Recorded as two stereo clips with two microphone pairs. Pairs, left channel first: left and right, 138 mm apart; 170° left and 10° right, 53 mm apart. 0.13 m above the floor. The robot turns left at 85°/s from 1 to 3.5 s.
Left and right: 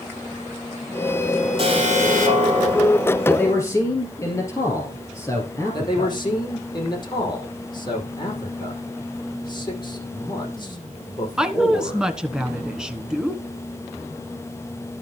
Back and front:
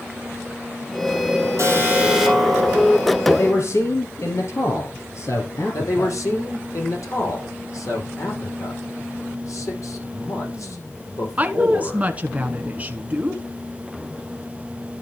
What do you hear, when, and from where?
1.6 s an alarm: 40° right, 4.5 m; by 3.2 s 175° right, 4.5 m
3.3 s a man speaking: straight behind, 2.5 m; by 6.2 s 160° left, 2.5 m
5.7 s a man speaking: 150° left, 5.5 m
11.4 s a woman speaking: 15° right, 1.1 m